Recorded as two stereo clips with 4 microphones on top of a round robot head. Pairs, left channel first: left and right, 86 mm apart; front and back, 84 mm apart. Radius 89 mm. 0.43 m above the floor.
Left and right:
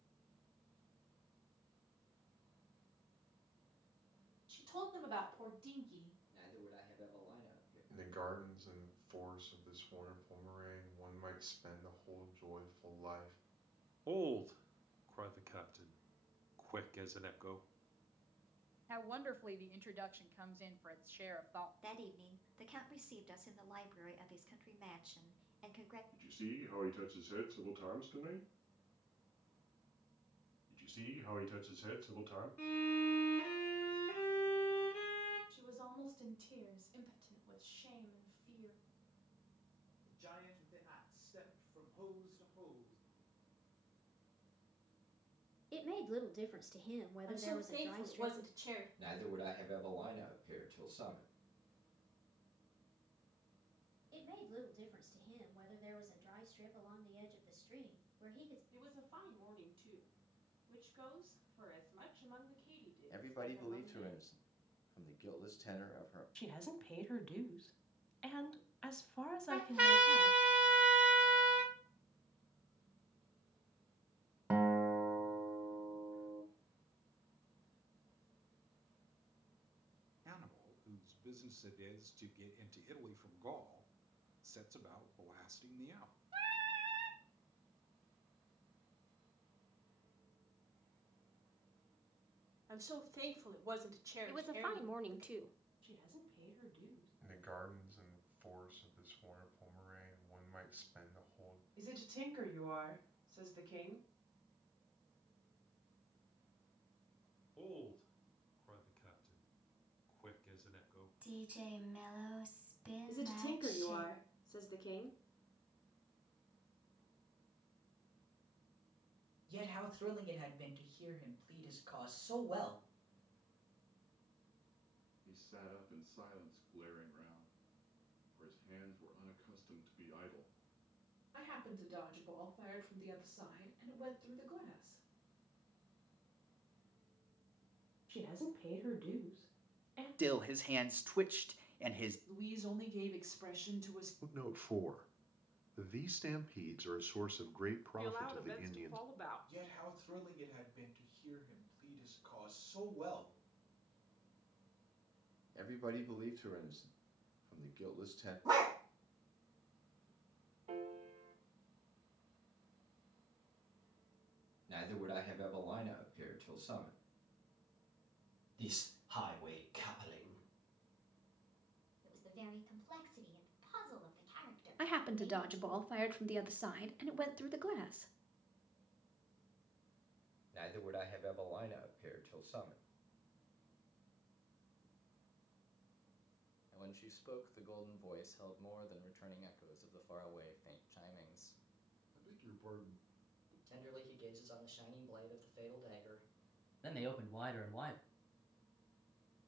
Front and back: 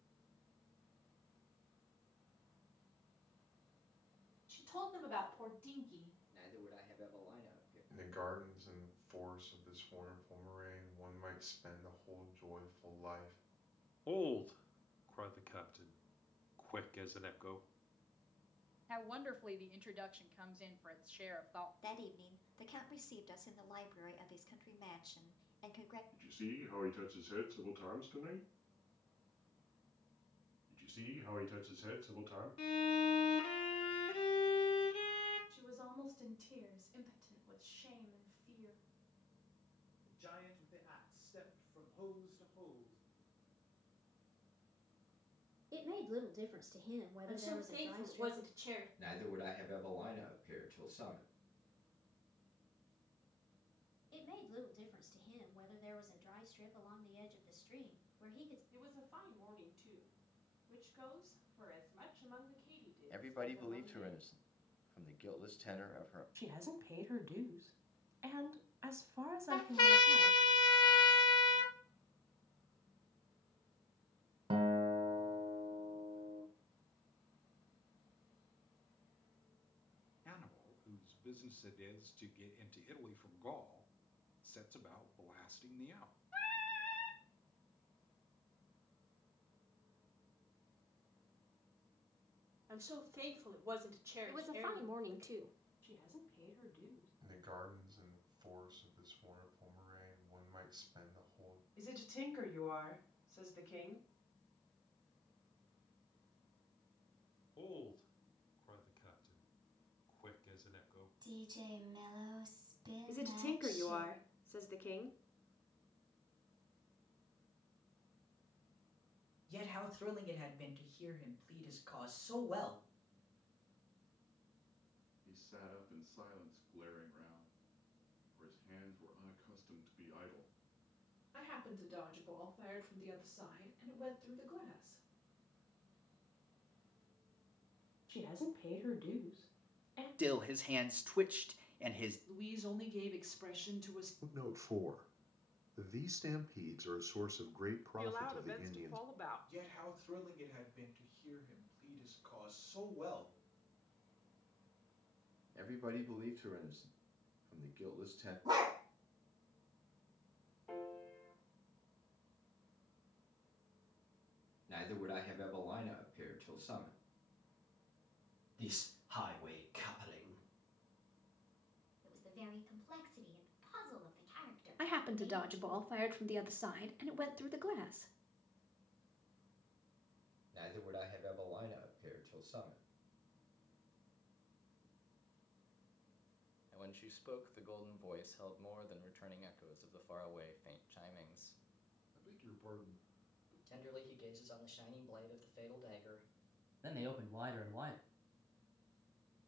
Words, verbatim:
She told them about poor Dinky. Neither would I have Evelina appear. In the gardens and forests of this wonderful moraine, one might spend a whole joyful life. Hold! Cried the captain, quick as an echo. How wonderfully the introduction comes in for its share of thought. That evening, the Count received us in the library of his country mansion, and congratulated. Did you see how he touched his head several times tonight? Did you see how he touched his head several times? She was almost in tears, impotent with shame and fear. The giant with the axe stepped from hose to hose. It made little difference to him whether Until there was a dry strip. Wasn't a cherry. Neither would I have Evelina appear till summit. It made little difference to him whether there was a dry strip along the edge of the stream where he could. It was a fine morning too, which goes for as much among the katydids. Everybody believed her innocent, from the guiltless tenor of her. She hasn't paid her dues, and as far as I can make out. Hannibal, whose business it is to get into Italy from Gaul, sets about blasting the owl. I'm so thankful it wasn't a cherry. It was a fine morning too. She hasn't paid her dues. In the gardens and forests of this wonderful moraine, one might spend the whole. Is it a tinker you are? Says the king. Hold! Cried the captain, quick as an echo. D J Mello, spin. Is it a tinker you are? Says the king. Yet how thrilling it had been to hear him plead his cause so well. He sat up in silence, glaring round, for his hands were unaccustomed to be idle. I happened to dodge a ball fired from the other side, and it went through the glass. She hasn't paid her dues. And still his hands twitched, and his Louise only gave expression to a Footnote four. These stampedes are a source of great profit to the Indians. To fall about. Yet how thrilling it had been to hear him plead his cause so well. Everybody believed her innocent, from the guiltless tenor. Neither would I have Evelina appear till summit. This highway coupling. It was the very complexity and puzzle of the character. I happened to dodge a ball fired from the other side, and it went through the glass. Neither would I have Evelina appear till summit. And when she spoke, the golden voice held more than returning echoes of the faraway faint chimings. I beg your pardon. Tenderly he gazes on the shining blade of the fatal dagger. Then they opened wider and wider.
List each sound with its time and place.
4.5 s a woman speaking: 65° right, 4 m; by 6.2 s 75° right, 5.5 m
6.3 s a man speaking: 75° right, 4.5 m
7.9 s a man speaking: 95° right, 2 m
14.1 s a man speaking: 60° right, 0.8 m
18.9 s a woman speaking: 115° right, 0.8 m
21.8 s a woman speaking: 15° right, 1.2 m
26.1 s a man speaking: 60° right, 5 m
30.7 s a man speaking: 110° right, 3 m
32.6 s a violin: 15° left, 0.9 m
35.5 s a woman speaking: 95° right, 3.5 m
40.1 s a man speaking: 45° right, 2.5 m
45.7 s a woman speaking: straight behind, 1.0 m
47.3 s a woman speaking: 130° right, 2 m
49.0 s a man speaking: 65° right, 5.5 m
54.1 s a woman speaking: 45° right, 2.5 m
58.7 s a woman speaking: 90° right, 4.5 m
63.1 s a man speaking: 65° left, 0.9 m
66.3 s a woman speaking: 165° left, 1.3 m
69.5 s a trumpet: 15° right, 0.9 m
74.5 s a guitar: 165° right, 1.1 m
80.2 s a man speaking: 60° right, 1.1 m
86.3 s singing: 75° right, 0.8 m
92.7 s a woman speaking: 130° right, 1.7 m
94.3 s a woman speaking: 160° right, 1.0 m
95.8 s a woman speaking: 65° right, 3 m
97.2 s a man speaking: 160° right, 2 m
101.8 s a woman speaking: 55° right, 3.5 m
107.6 s a man speaking: 10° left, 1.5 m
111.2 s a woman speaking: 165° right, 2 m
113.1 s a woman speaking: 50° left, 1.4 m
119.5 s a man speaking: 90° right, 2.5 m
125.2 s a man speaking: 85° right, 5.5 m
131.3 s a woman speaking: 85° right, 2.5 m
138.1 s a woman speaking: 25° right, 1.3 m
140.2 s a man speaking: 130° right, 0.8 m
142.3 s a woman speaking: 90° right, 1.5 m
144.2 s a man speaking: 150° right, 1.0 m
148.0 s a woman speaking: 25° left, 1.1 m
149.5 s a man speaking: 95° right, 3.5 m
155.6 s a man speaking: 120° right, 1.2 m
158.4 s a dog barking: 130° right, 1.7 m
160.7 s a piano: 85° right, 0.5 m
164.7 s a man speaking: 70° right, 3 m
168.6 s a man speaking: 105° right, 3 m
172.0 s a woman speaking: 90° right, 3 m
174.8 s a woman speaking: 140° right, 1.0 m
180.5 s a man speaking: 155° right, 2 m
186.7 s a man speaking: 55° left, 0.9 m
192.2 s a man speaking: 80° right, 1.9 m
193.7 s a man speaking: 45° right, 2.5 m
196.8 s a man speaking: 160° left, 1.2 m